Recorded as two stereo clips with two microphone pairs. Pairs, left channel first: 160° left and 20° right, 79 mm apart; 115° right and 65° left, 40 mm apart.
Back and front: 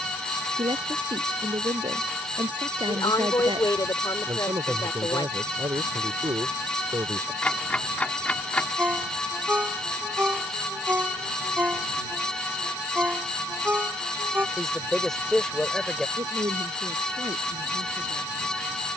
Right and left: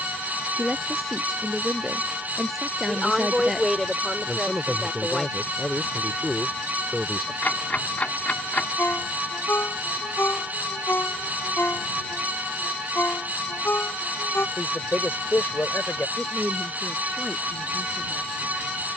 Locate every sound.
0.6 s a woman speaking: 25° right
2.9 s a woman speaking: 155° left
4.3 s a man speaking: 35° right
7.4 s ticking: 135° right
8.8 s a ringtone: 90° right
14.6 s a man speaking: 115° right
16.2 s a woman speaking: straight ahead